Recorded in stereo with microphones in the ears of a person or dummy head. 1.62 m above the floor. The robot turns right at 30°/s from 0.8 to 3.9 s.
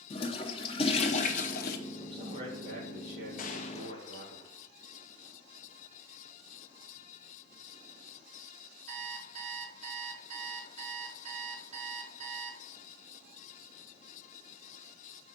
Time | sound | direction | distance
0.1 | a toilet flushing | 35° left (ahead or behind) | 0.9 m
2.0 | a man speaking | 145° right | 1.7 m
3.4 | a gunshot | 45° left (ahead or behind) | 0.7 m
8.9 | an alarm clock | 45° right (ahead or behind) | 1.5 m